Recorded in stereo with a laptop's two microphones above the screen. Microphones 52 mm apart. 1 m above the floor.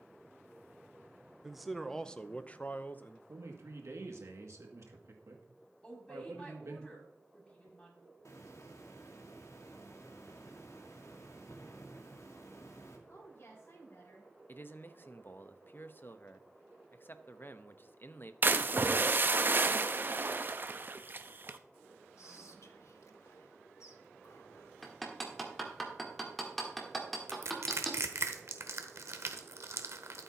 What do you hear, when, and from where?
1.4 s a man speaking: 5° right (ahead or behind), 0.6 m; by 3.2 s 35° left (ahead or behind), 1.0 m
3.3 s a man speaking: 65° right (ahead or behind), 2 m
5.8 s a woman speaking: 15° left (ahead or behind), 6.5 m
8.2 s a hiss: 80° left, 1.7 m
13.1 s a woman speaking: 50° left (ahead or behind), 3.5 m
14.5 s a man speaking: 40° left (ahead or behind), 0.9 m
18.4 s a splash: 45° right (ahead or behind), 0.7 m
22.2 s whispering: 70° left (ahead or behind), 1.8 m
24.8 s hammering: 5° left (ahead or behind), 1.5 m
27.3 s crushing: 65° right (ahead or behind), 1.2 m